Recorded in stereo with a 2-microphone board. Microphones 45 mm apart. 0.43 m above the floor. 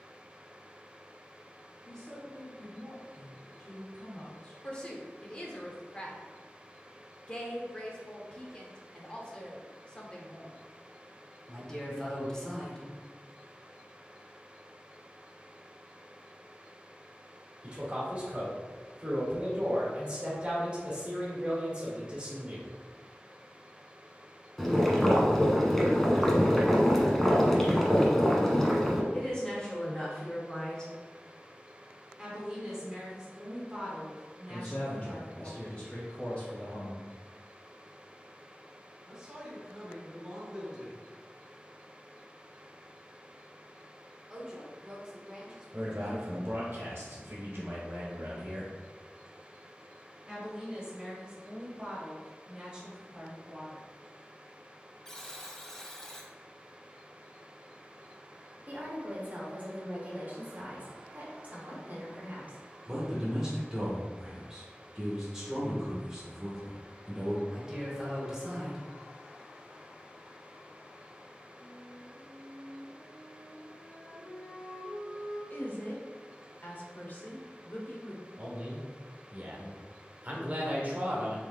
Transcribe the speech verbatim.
He said that they want to come out. Forsooth, it is aristocratic. Gay, graceful, piquant, and also something more. My dear fellow, decide. He took off his coat, threw open the door, and stepped out into the searing brilliance of the distant noon. It is natural enough, he replied. Abilene is America's only bottle of natural Avenger, I steered a straight course for the home. I saw you coming with long building. Ojo works the branches. Heard about it from the broadcasts. Figured you might land around here. Abilene is America's only bottle of natural cathartic water. The article itself was within regulation size, but somewhat thinner perhaps. But the domestic dog, perhaps, gives stronger cookies than forthright, and I will... My dear fellow, decide. Is it? asked Percy, looking with... Only? Yeah. I'm glad I trod on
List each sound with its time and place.
1.9 s a woman speaking: 20° left (ahead or behind), 1.0 m
4.6 s a woman speaking: 20° left (ahead or behind), 0.7 m
11.5 s a man speaking: 10° left (ahead or behind), 1.1 m
17.6 s a man speaking: 20° right (ahead or behind), 1.7 m
24.6 s boiling: 5° left (ahead or behind), 0.8 m
29.1 s a woman speaking: 20° left (ahead or behind), 1.5 m
32.2 s a woman speaking: 10° right (ahead or behind), 1.4 m
34.5 s a man speaking: 30° left (ahead or behind), 1.2 m
39.1 s a man speaking: 15° right (ahead or behind), 1.5 m
44.3 s a woman speaking: 15° right (ahead or behind), 0.8 m
45.7 s a man speaking: 50° right (ahead or behind), 1.2 m
50.3 s a woman speaking: 20° right (ahead or behind), 1.5 m
55.0 s a buzzer: 15° left (ahead or behind), 0.7 m
58.7 s a woman speaking: 40° right (ahead or behind), 1.3 m
62.9 s a man speaking: 10° right (ahead or behind), 0.9 m
67.5 s a man speaking: 10° right (ahead or behind), 1.5 m
71.6 s a flute: 5° left (ahead or behind), 0.9 m
75.5 s a woman speaking: 40° left (ahead or behind), 1.0 m
78.4 s a man speaking: 35° right (ahead or behind), 1.0 m